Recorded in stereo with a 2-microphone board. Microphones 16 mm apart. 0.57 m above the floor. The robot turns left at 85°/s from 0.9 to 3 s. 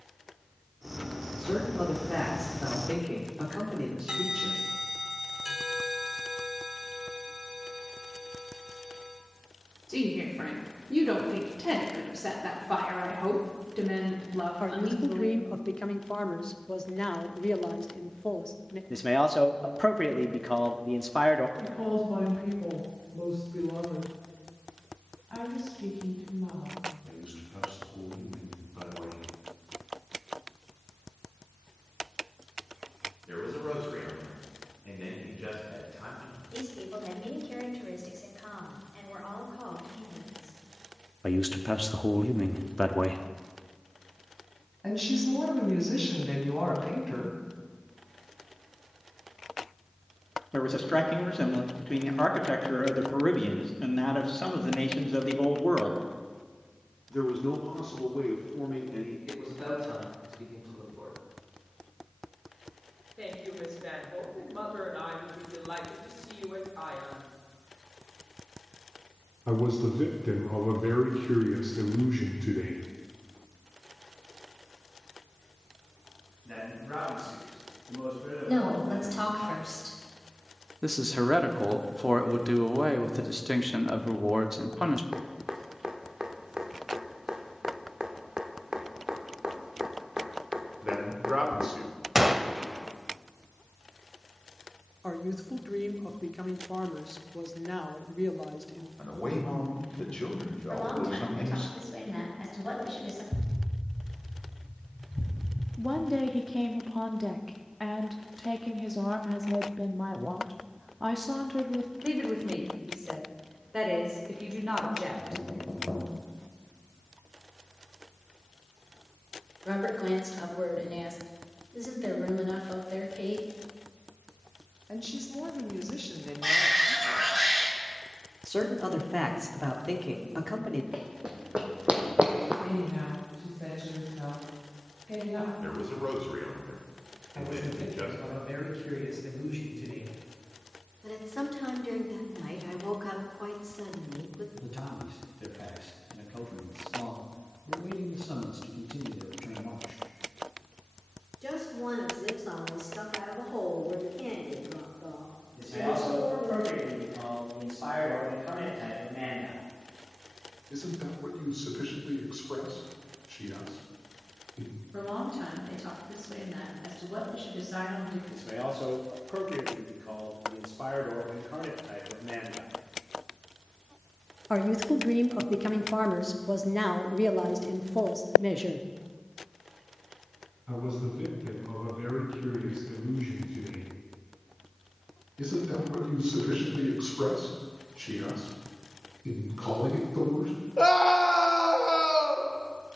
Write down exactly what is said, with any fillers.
Certain other fast style baking accompany this feature. See here, Frank. You don't think Ted could have set that fire, I hope, demanded Bluff. Our evil dream of becoming farmers was now realized in fullest. This may also appropriately be called the inspired or... He calls my people most beloved. I was speaking to Mama. I was to pass the whole evening that way. There was a rosary on there, and then you just had time. These people had many characteristics in common, and were all called humans. I used to pass the whole evening that way. And she's more of a musician than you are a painter. There was a striking resemblance between the architecture of the Peruvians and that of some of the nations of the Old World. There was no possible way of forming any... It was about time, speaking to the Lord. Thank you, Miss Stanhope. Mother and I would be delighted to see you at Ion. I was the victim of a very curious illusion today. Then Robinson, the most brilliant... No, let's talk first. This is heretical, for it would do away with the distinction of rewards and punishment. Then Robinson. Our youthful dream of becoming farmers was now realized in... On the way home, the children fell over some things. As to what we should decide. One day he came upon deck, and, taking his arm as had been my wont, I sauntered with... Leave it with me, he said. That is, if you do not object. Robert glanced upward and asked, Isn't there room enough up there, Kate? And she's more of a musician than you are. Certain other facts about thinking accompanied... Anyhow, she said to herself, getting up. There was a rosary on there. I was the victim of a very curious illusion today. But at some time during that night, I woke up quite suddenly with... The Tommies, their packs, and a culprit with small, were waiting the summons to continue their return march. Just one of Zip's eyes stuck out of a hole where the candy dropped off. This may also appropriately be called the inspired or incarnate type of man. Isn't that what you sufficiently expressed? She asked. For a long time, they talked this way and that as to what they should decide on doing. This may also appropriately be called the inspired or incarnate type of man. Our youthful dream of becoming farmers was now realized in fullest measure. I was the victim of a very curious illusion today. Isn't that what you sufficiently expressed? She asked. In calling it the word? Ah!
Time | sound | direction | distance
1.4 | a man speaking | 25° left | 1.7 m
4.1 | a bell | 45° right (ahead or behind) | 1.4 m
9.9 | a woman speaking | 20° right (ahead or behind) | 1.4 m
14.6 | a woman speaking | 45° left (ahead or behind) | 0.8 m
18.9 | a man speaking | centre (ahead or behind) | 0.7 m
21.6 | a woman speaking | 5° right (ahead or behind) | 2.5 m
25.3 | a woman speaking | 20° right (ahead or behind) | 4 m
27.0 | a man speaking | 75° right (ahead or behind) | 5 m
33.3 | a man speaking | 65° right (ahead or behind) | 6 m
36.5 | a woman speaking | 30° left (ahead or behind) | 2.5 m
41.2 | a man speaking | 15° left (ahead or behind) | 0.7 m
44.8 | a woman speaking | 10° right (ahead or behind) | 3.5 m
50.5 | a man speaking | 20° left (ahead or behind) | 1.2 m
57.1 | a man speaking | 5° left (ahead or behind) | 1.4 m
59.3 | a man speaking | 50° right (ahead or behind) | 6 m
63.2 | a woman speaking | 35° right (ahead or behind) | 2 m
69.5 | a man speaking | 5° right (ahead or behind) | 1.1 m
76.5 | a man speaking | 55° right (ahead or behind) | 5 m
78.5 | a woman speaking | centre (ahead or behind) | 3 m
80.8 | a man speaking | 25° right (ahead or behind) | 0.8 m
85.1 | dripping | 55° right (ahead or behind) | 1.0 m
90.8 | a man speaking | 40° right (ahead or behind) | 1.6 m
92.2 | a gunshot | 10° right (ahead or behind) | 0.5 m
95.0 | a woman speaking | 10° right (ahead or behind) | 0.9 m
99.0 | a man speaking | 65° left (ahead or behind) | 2.5 m
100.7 | a woman speaking | 15° right (ahead or behind) | 4.5 m
103.3 | an explosion | 60° left (ahead or behind) | 1.0 m
105.8 | a woman speaking | 10° right (ahead or behind) | 0.7 m
112.0 | a woman speaking | 40° right (ahead or behind) | 1.6 m
115.1 | knocking | 60° right (ahead or behind) | 2 m
119.7 | a woman speaking | 10° left (ahead or behind) | 2 m
124.9 | a woman speaking | 25° left (ahead or behind) | 1.0 m
126.4 | a shout | 40° right (ahead or behind) | 1.0 m
128.4 | a man speaking | 15° right (ahead or behind) | 1.3 m
130.9 | running footsteps | 50° right (ahead or behind) | 2 m
132.6 | a woman speaking | 50° right (ahead or behind) | 3.5 m
135.6 | a man speaking | 50° right (ahead or behind) | 2 m
137.3 | a man speaking | 25° right (ahead or behind) | 3.5 m
141.0 | a woman speaking | 30° left (ahead or behind) | 1.6 m
144.6 | a man speaking | 65° left (ahead or behind) | 3 m
151.4 | a woman speaking | 35° right (ahead or behind) | 2 m
155.6 | a man speaking | 60° right (ahead or behind) | 4.5 m
160.7 | a man speaking | 65° left (ahead or behind) | 3 m
164.9 | a woman speaking | 80° right | 5.5 m
168.3 | a man speaking | 25° right (ahead or behind) | 1.1 m
174.5 | a woman speaking | 10° right (ahead or behind) | 0.7 m
180.7 | a man speaking | 55° right (ahead or behind) | 5 m
185.4 | a man speaking | 80° right | 5.5 m
190.8 | a scream | 60° left (ahead or behind) | 1.2 m